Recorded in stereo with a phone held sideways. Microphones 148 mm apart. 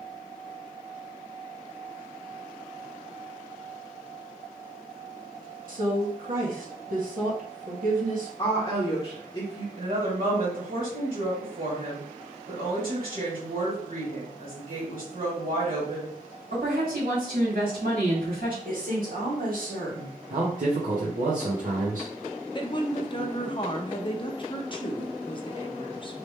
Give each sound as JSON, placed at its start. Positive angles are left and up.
{"t": 5.7, "sound": "a woman speaking", "side_deg": -70, "distance_m": 1.4}
{"t": 8.4, "sound": "a woman speaking", "side_deg": 25, "distance_m": 0.8}
{"t": 9.8, "sound": "a woman speaking", "side_deg": -70, "distance_m": 2.0}
{"t": 16.5, "sound": "a woman speaking", "side_deg": -85, "distance_m": 2.0}
{"t": 18.6, "sound": "a woman speaking", "side_deg": -70, "distance_m": 2.0}
{"t": 20.3, "sound": "a man speaking", "side_deg": -70, "distance_m": 0.9}
{"t": 22.6, "sound": "a woman speaking", "side_deg": 35, "distance_m": 0.7}